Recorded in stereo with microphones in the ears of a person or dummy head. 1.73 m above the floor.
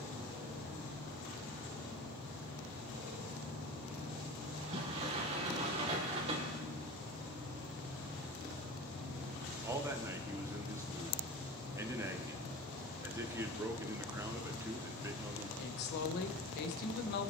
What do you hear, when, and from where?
4.5 s a sliding door: 35° right (ahead or behind), 1.3 m
9.6 s a man speaking: 15° right (ahead or behind), 0.9 m
15.6 s a woman speaking: 55° left (ahead or behind), 1.4 m